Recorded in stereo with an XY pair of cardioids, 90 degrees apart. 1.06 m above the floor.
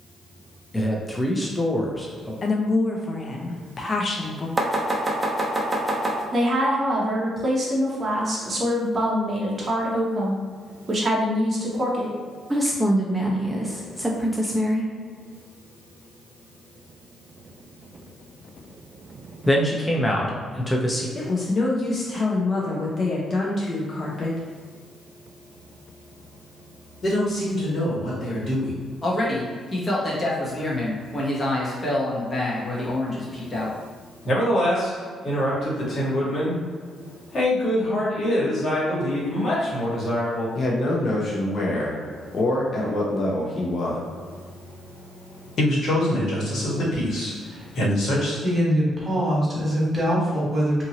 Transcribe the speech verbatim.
It had three stores. And a mover for him, passionate. They had, however, placed in the flask a sort of bung made of tarred oakum, which had been used to cork it. What a splendid man he is, said Princess Mary. Then she came out and took a seat. It was no use telling Mother what they had done to the carpet. They don't seem to know what they are doing. Already, he felt that death was near him when his eyes fell on the bag where the oranges peeped out. Nevertheless, interrupted the Tin Woodman, a good heart is, I believe, much more desirable. He had no notion where or at what level he was. He was chosen a justice of the peace, and as such the Indian paused as if doubtful whether to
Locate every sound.
0.7 s a man speaking: 15° left, 0.7 m
2.4 s a woman speaking: 35° left, 0.6 m
4.6 s chopping: 10° right, 0.8 m
6.3 s a woman speaking: 35° right, 0.8 m
12.5 s a woman speaking: straight ahead, 0.9 m
19.5 s a man speaking: 10° left, 0.7 m
21.1 s a woman speaking: 40° left, 0.7 m
27.0 s a man speaking: 40° left, 1.7 m
29.0 s a man speaking: 20° left, 1.1 m
34.2 s a man speaking: 45° left, 1.6 m
40.5 s a man speaking: 50° left, 0.8 m
45.6 s a man speaking: 65° left, 1.4 m
48.4 s a woman speaking: 20° right, 1.4 m